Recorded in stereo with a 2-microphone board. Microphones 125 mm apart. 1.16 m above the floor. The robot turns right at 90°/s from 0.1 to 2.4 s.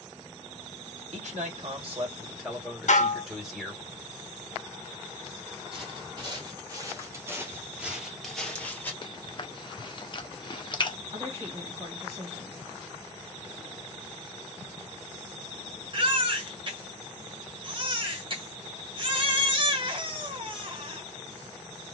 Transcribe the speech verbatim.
Each night Tom slept with the telephone receiver to his ear. Other treatment according to symptoms.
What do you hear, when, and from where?
1.1 s a man speaking: 115° right, 1.3 m; by 3.8 s straight ahead, 1.3 m
2.9 s dishes clattering: 75° left (ahead or behind), 0.5 m
5.7 s footsteps: 45° right (ahead or behind), 1.7 m; by 8.9 s 15° left (ahead or behind), 1.2 m
9.0 s chewing: 40° left (ahead or behind), 0.6 m
11.1 s a woman speaking: 45° right (ahead or behind), 1.7 m
15.9 s a baby crying: 40° right (ahead or behind), 0.8 m